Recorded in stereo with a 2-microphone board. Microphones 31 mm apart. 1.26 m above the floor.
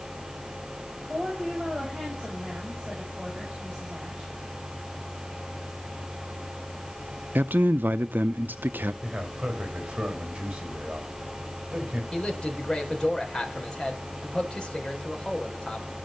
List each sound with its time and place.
1.1 s a woman speaking: 15° right (ahead or behind), 6.5 m
7.3 s a man speaking: 85° right, 0.6 m
9.0 s a man speaking: 30° right (ahead or behind), 5.5 m
12.1 s a man speaking: 25° left (ahead or behind), 4.5 m